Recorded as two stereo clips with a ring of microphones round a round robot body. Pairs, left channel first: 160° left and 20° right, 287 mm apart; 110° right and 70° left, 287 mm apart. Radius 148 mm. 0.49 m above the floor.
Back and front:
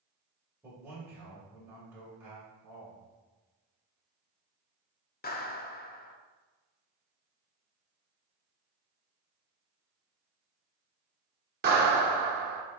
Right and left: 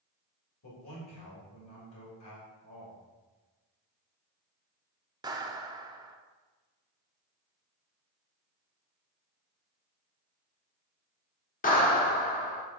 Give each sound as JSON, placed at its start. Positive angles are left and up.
{"t": 0.6, "sound": "a man speaking", "azimuth_deg": -105, "distance_m": 2.5}
{"t": 5.2, "sound": "a clap", "azimuth_deg": 135, "distance_m": 0.7}
{"t": 11.6, "sound": "a clap", "azimuth_deg": -65, "distance_m": 1.3}